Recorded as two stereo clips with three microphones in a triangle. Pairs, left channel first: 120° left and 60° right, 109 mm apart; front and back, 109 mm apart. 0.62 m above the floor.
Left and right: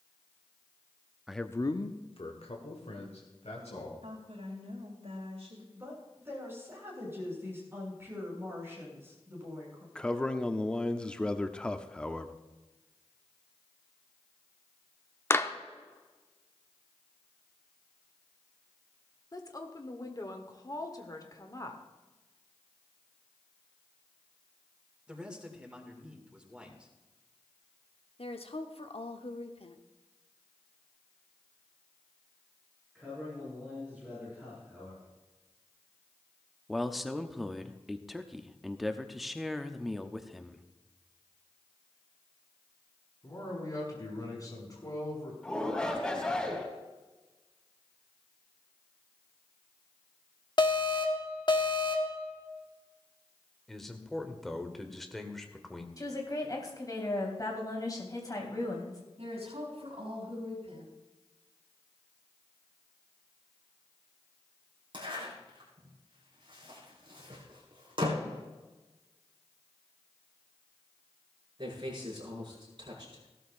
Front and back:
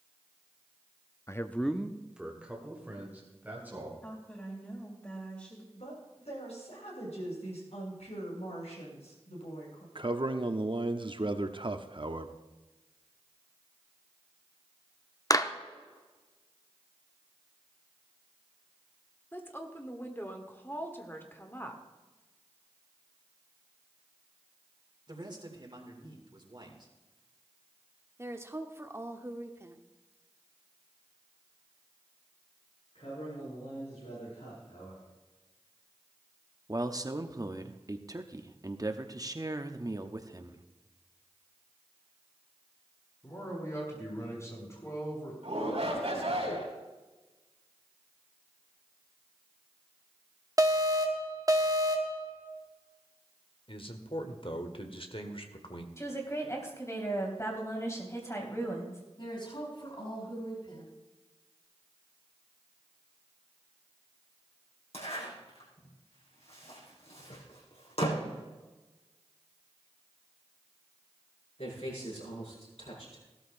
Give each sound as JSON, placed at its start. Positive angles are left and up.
{"t": 1.3, "sound": "a man speaking", "azimuth_deg": 15, "distance_m": 0.6}
{"t": 4.0, "sound": "a woman speaking", "azimuth_deg": -65, "distance_m": 3.0}
{"t": 5.8, "sound": "a woman speaking", "azimuth_deg": 10, "distance_m": 8.0}
{"t": 9.9, "sound": "a man speaking", "azimuth_deg": -160, "distance_m": 0.9}
{"t": 15.3, "sound": "a clap", "azimuth_deg": 55, "distance_m": 0.8}
{"t": 19.3, "sound": "a woman speaking", "azimuth_deg": 70, "distance_m": 1.7}
{"t": 25.1, "sound": "a man speaking", "azimuth_deg": -140, "distance_m": 2.5}
{"t": 28.2, "sound": "a woman speaking", "azimuth_deg": 115, "distance_m": 1.2}
{"t": 33.0, "sound": "a man speaking", "azimuth_deg": 30, "distance_m": 7.5}
{"t": 36.7, "sound": "a man speaking", "azimuth_deg": -150, "distance_m": 1.0}
{"t": 43.2, "sound": "a man speaking", "azimuth_deg": 65, "distance_m": 6.0}
{"t": 45.4, "sound": "a shout", "azimuth_deg": -160, "distance_m": 4.5}
{"t": 50.6, "sound": "an alarm", "azimuth_deg": 140, "distance_m": 1.6}
{"t": 53.7, "sound": "a man speaking", "azimuth_deg": 30, "distance_m": 1.6}
{"t": 56.0, "sound": "a woman speaking", "azimuth_deg": 65, "distance_m": 3.5}
{"t": 59.2, "sound": "a woman speaking", "azimuth_deg": -40, "distance_m": 6.0}
{"t": 64.9, "sound": "a zipper", "azimuth_deg": -20, "distance_m": 5.5}
{"t": 71.6, "sound": "a man speaking", "azimuth_deg": -15, "distance_m": 7.5}